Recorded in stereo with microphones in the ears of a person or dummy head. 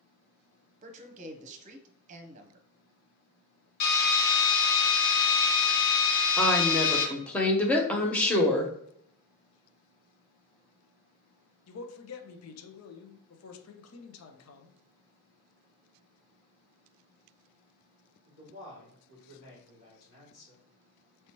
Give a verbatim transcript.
Bertram gave the street and number. I never complained of it, I'm sure. You won't forget me, Peter, will you, before spring cleaning time comes? The why would remain without an answer.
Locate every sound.
0.8 s a man speaking: 45° right (ahead or behind), 0.7 m
3.8 s a drill: 55° left (ahead or behind), 1.6 m
6.4 s a woman speaking: 5° left (ahead or behind), 0.7 m
11.7 s a man speaking: 80° left, 0.7 m
18.2 s a man speaking: 60° left (ahead or behind), 2 m